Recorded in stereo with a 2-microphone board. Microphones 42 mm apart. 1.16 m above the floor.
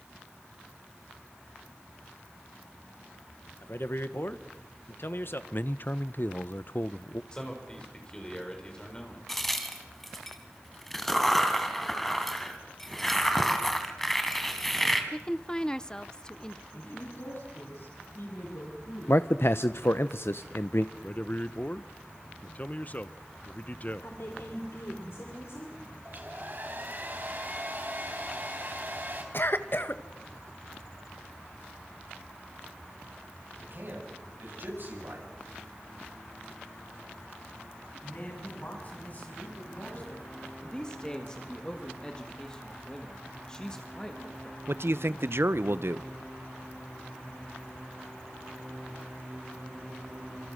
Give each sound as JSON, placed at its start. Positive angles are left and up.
{"t": 3.6, "sound": "a man speaking", "side_deg": 55, "distance_m": 1.2}
{"t": 5.5, "sound": "a man speaking", "side_deg": 50, "distance_m": 0.6}
{"t": 7.3, "sound": "a man speaking", "side_deg": 20, "distance_m": 5.5}
{"t": 9.3, "sound": "a crack", "side_deg": 5, "distance_m": 2.5}
{"t": 15.1, "sound": "a woman speaking", "side_deg": 20, "distance_m": 0.7}
{"t": 16.7, "sound": "a woman speaking", "side_deg": 80, "distance_m": 9.0}
{"t": 19.1, "sound": "a man speaking", "side_deg": 65, "distance_m": 0.6}
{"t": 20.9, "sound": "a man speaking", "side_deg": 35, "distance_m": 0.6}
{"t": 24.0, "sound": "a woman speaking", "side_deg": 70, "distance_m": 3.5}
{"t": 26.1, "sound": "a hair dryer", "side_deg": -50, "distance_m": 4.0}
{"t": 29.3, "sound": "a cough", "side_deg": 55, "distance_m": 1.5}
{"t": 33.6, "sound": "a man speaking", "side_deg": -55, "distance_m": 8.0}
{"t": 38.0, "sound": "a man speaking", "side_deg": 40, "distance_m": 7.5}
{"t": 40.6, "sound": "a man speaking", "side_deg": 15, "distance_m": 1.8}
{"t": 44.7, "sound": "a man speaking", "side_deg": -65, "distance_m": 0.7}